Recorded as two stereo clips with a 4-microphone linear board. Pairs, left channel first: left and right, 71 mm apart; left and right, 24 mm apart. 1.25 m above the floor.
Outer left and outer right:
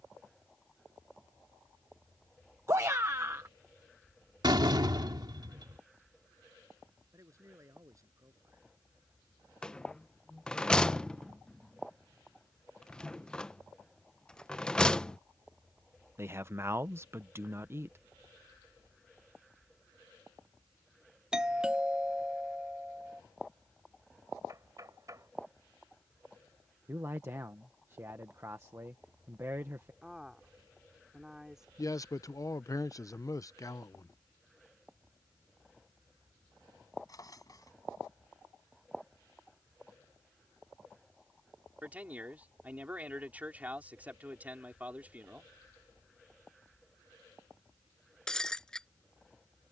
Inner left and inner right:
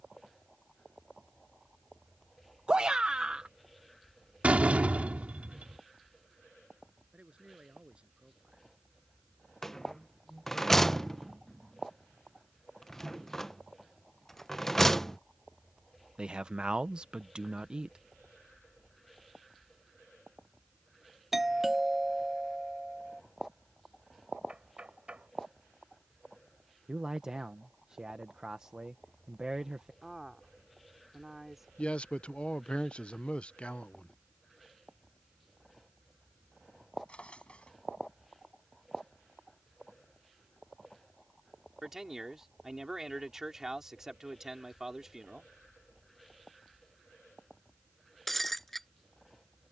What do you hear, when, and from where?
2.7 s a shout: 45° right (ahead or behind)
4.4 s a door slam: 85° right
7.1 s a man speaking: 50° right (ahead or behind)
9.6 s a rattle: 10° left (ahead or behind)
16.2 s a man speaking: 35° right (ahead or behind)
21.3 s a doorbell: 10° right (ahead or behind)
24.5 s knocking: 50° right (ahead or behind)
26.9 s a man speaking: 35° right (ahead or behind)
30.0 s a woman speaking: 10° right (ahead or behind)
31.8 s a man speaking: 50° left (ahead or behind)
37.1 s a drawer: 55° left (ahead or behind)
41.8 s a man speaking: 20° right (ahead or behind)
48.3 s breaking glass: 10° left (ahead or behind)